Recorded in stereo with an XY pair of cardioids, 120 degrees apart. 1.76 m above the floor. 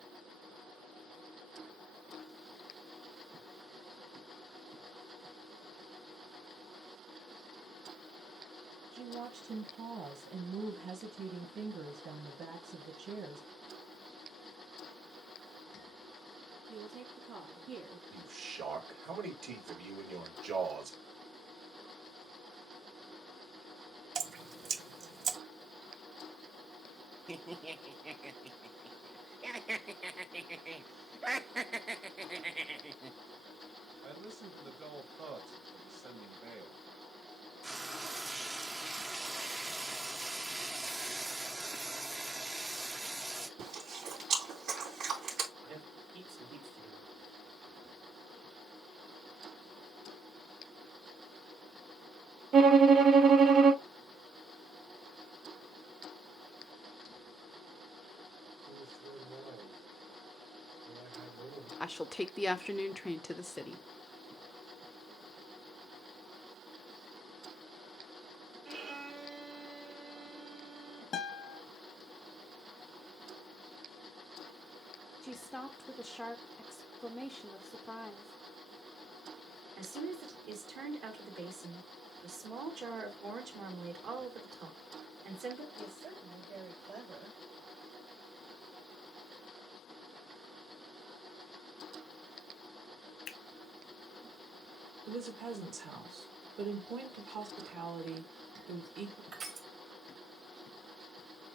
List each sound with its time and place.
8.9 s a woman speaking: 50° right, 2 m
16.7 s a woman speaking: 55° right, 2.5 m
18.1 s a man speaking: 65° right, 2.5 m
24.1 s dripping: 50° right, 0.7 m
27.3 s laughter: 20° right, 0.7 m
34.0 s a man speaking: 50° right, 2 m
37.6 s frying: 20° right, 0.7 m
43.6 s chewing: 70° right, 2.5 m
45.6 s a man speaking: 65° right, 2.5 m
52.5 s a violin: 45° right, 0.6 m
58.7 s a man speaking: 65° right, 1.9 m
61.8 s a woman speaking: 10° left, 0.7 m
68.7 s a violin: 60° right, 1.7 m
71.1 s a guitar: 45° left, 0.9 m
75.2 s a woman speaking: straight ahead, 0.7 m
79.8 s a woman speaking: 70° right, 2.5 m
85.8 s a woman speaking: 65° right, 2.5 m
93.3 s a finger snap: 55° left, 1.0 m
95.1 s a woman speaking: 60° right, 2 m
99.3 s crushing: 65° right, 2.5 m